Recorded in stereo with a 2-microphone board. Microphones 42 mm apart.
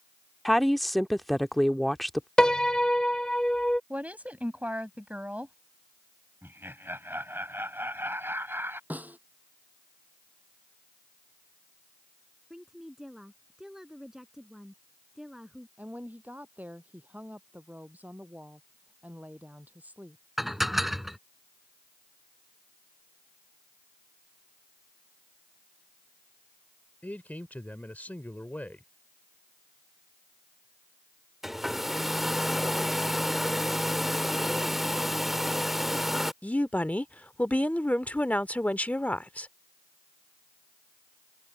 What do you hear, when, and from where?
0.5 s a woman speaking: centre (ahead or behind)
2.4 s a piano: 20° left (ahead or behind)
3.9 s a woman speaking: 35° right (ahead or behind)
6.4 s laughter: 65° right (ahead or behind)
8.9 s a snare drum: 45° right (ahead or behind)
12.5 s a woman speaking: 10° right (ahead or behind)
15.8 s a woman speaking: 40° right (ahead or behind)
20.4 s dishes clattering: 5° right (ahead or behind)
27.0 s a man speaking: 45° left (ahead or behind)
31.4 s a hair dryer: 5° right (ahead or behind)
36.4 s a woman speaking: 40° left (ahead or behind)